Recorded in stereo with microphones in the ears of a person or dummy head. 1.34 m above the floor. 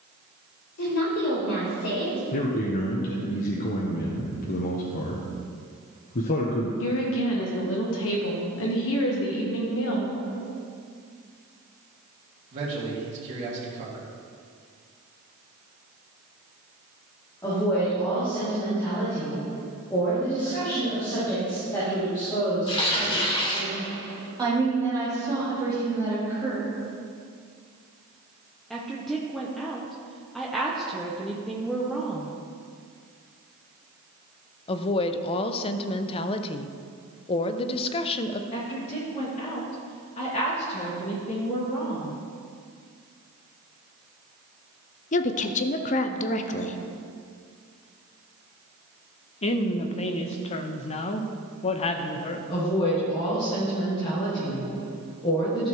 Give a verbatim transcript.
They were ignorant and easygoing men, for the most part, who thought it could. Here again is the little table, and here is the evening meal. Eventually, his curiosity caught her. Avoid all sentimentality or the discussion of subjects that would expose public opinion. I mean that I saw everything that occurred. After Dick went out, I asked her if anything were wrong. Avoid all sentimentality or the discussion of. After Dick went out, I asked her if anything were wrong. You'll be catching a crab directly. In the plainest terms now, what have you heard? Avoid all sentimentality or the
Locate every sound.
0.8 s a woman speaking: 75° left (ahead or behind), 3.5 m
2.3 s a man speaking: 50° left (ahead or behind), 1.0 m
6.8 s a woman speaking: 80° left, 1.7 m
12.5 s a man speaking: 40° right (ahead or behind), 2.5 m
17.4 s a woman speaking: 15° left (ahead or behind), 2.5 m
22.7 s tearing paper: 30° left (ahead or behind), 1.7 m
24.4 s a woman speaking: 25° right (ahead or behind), 3.5 m
28.7 s a woman speaking: centre (ahead or behind), 0.8 m
34.7 s a woman speaking: 30° left (ahead or behind), 0.6 m
38.5 s a woman speaking: 40° left (ahead or behind), 1.7 m
45.1 s a woman speaking: 35° left (ahead or behind), 0.5 m
49.4 s a woman speaking: 35° left (ahead or behind), 0.7 m
52.5 s a woman speaking: 25° left (ahead or behind), 3 m